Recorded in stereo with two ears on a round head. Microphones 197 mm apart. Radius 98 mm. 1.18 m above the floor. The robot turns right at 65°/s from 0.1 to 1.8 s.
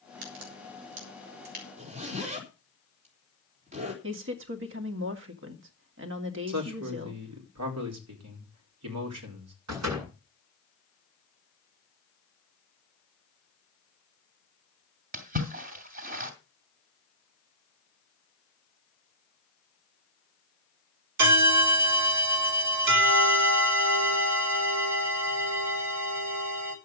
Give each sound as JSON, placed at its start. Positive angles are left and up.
{"t": 0.2, "sound": "a crack", "side_deg": -50, "distance_m": 5.0}
{"t": 1.8, "sound": "a zipper", "side_deg": -35, "distance_m": 4.0}
{"t": 4.0, "sound": "a woman speaking", "side_deg": -60, "distance_m": 2.0}
{"t": 6.5, "sound": "a man speaking", "side_deg": -80, "distance_m": 4.5}
{"t": 9.7, "sound": "a door slam", "side_deg": -85, "distance_m": 9.5}
{"t": 15.1, "sound": "a splash", "side_deg": -40, "distance_m": 3.0}
{"t": 21.2, "sound": "a bell", "side_deg": -85, "distance_m": 3.5}